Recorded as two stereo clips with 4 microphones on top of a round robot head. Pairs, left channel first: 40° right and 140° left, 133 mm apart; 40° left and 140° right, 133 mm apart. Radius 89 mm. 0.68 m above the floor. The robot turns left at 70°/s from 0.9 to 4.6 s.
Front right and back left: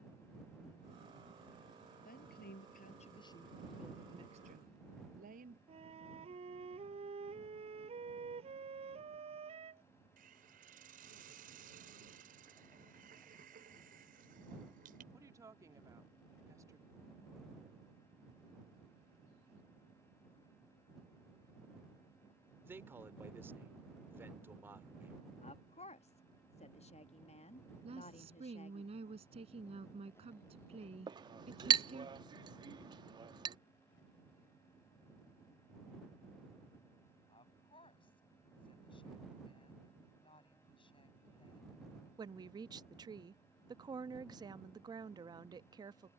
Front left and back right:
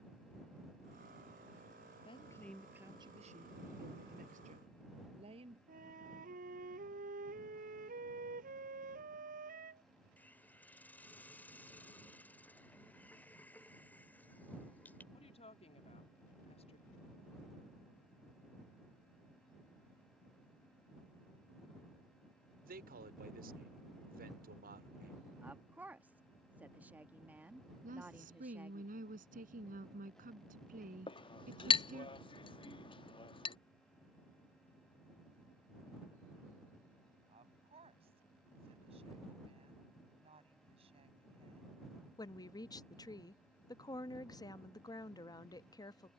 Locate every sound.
2.0 s a woman speaking: 15° right; by 5.6 s 170° left
5.7 s a flute: 170° right
10.2 s a hiss: 115° left
15.1 s a woman speaking: 75° left
22.6 s a man speaking: 145° right
25.4 s a woman speaking: 65° right
27.8 s a woman speaking: 170° right
31.1 s a clink: 85° left
37.3 s a woman speaking: 90° right
42.2 s a woman speaking: 90° left